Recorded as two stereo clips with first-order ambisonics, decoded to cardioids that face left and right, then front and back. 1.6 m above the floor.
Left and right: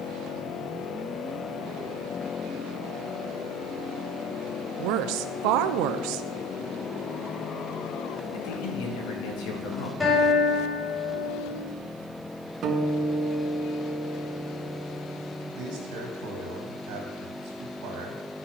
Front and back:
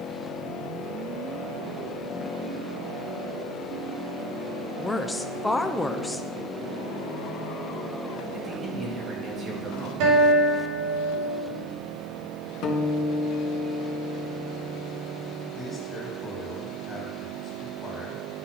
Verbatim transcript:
Worse, far worse. I think the Indian never gets you over home. These territorial patterns require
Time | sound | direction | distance
4.8 | a woman speaking | 85° right | 0.5 m
8.3 | a man speaking | 110° left | 2 m
10.0 | a guitar | 165° left | 3 m
12.6 | a guitar | 35° right | 1.4 m
15.6 | a man speaking | 75° right | 2.5 m